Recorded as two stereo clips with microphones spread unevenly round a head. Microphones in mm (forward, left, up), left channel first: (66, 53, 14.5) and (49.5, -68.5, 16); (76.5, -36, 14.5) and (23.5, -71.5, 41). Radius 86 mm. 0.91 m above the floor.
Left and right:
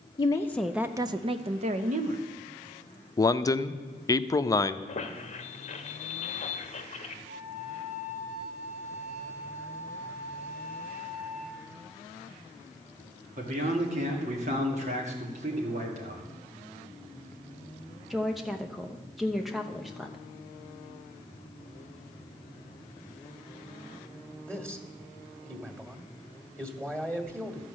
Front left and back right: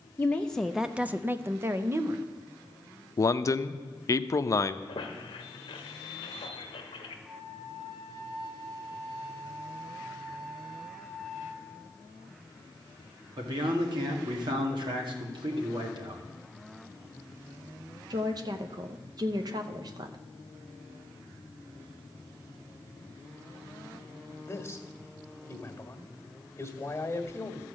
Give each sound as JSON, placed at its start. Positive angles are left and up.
{"t": 0.2, "sound": "a woman speaking", "azimuth_deg": 40, "distance_m": 0.6}
{"t": 3.2, "sound": "a man speaking", "azimuth_deg": 20, "distance_m": 0.6}
{"t": 4.9, "sound": "a squeak", "azimuth_deg": 60, "distance_m": 0.8}
{"t": 7.2, "sound": "a flute", "azimuth_deg": -150, "distance_m": 2.0}
{"t": 13.4, "sound": "a man speaking", "azimuth_deg": -140, "distance_m": 2.0}
{"t": 18.1, "sound": "a woman speaking", "azimuth_deg": 175, "distance_m": 0.7}
{"t": 24.5, "sound": "a man speaking", "azimuth_deg": -25, "distance_m": 1.6}